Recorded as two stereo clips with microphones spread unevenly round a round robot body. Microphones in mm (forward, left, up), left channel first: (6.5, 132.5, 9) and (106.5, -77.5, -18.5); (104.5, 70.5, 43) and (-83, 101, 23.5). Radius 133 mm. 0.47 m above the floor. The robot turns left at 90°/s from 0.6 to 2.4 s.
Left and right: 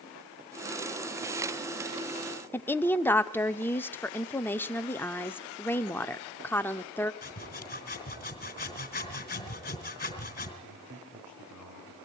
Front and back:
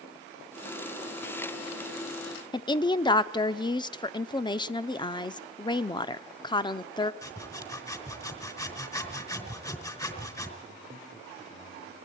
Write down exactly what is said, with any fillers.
An Indian doctor used for inflammation of the eyes rainwater caught on the third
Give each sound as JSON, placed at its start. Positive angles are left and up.
{"t": 2.5, "sound": "a woman speaking", "azimuth_deg": 30, "distance_m": 0.7}
{"t": 7.2, "sound": "sawing", "azimuth_deg": 65, "distance_m": 4.0}
{"t": 10.6, "sound": "a man speaking", "azimuth_deg": -90, "distance_m": 4.5}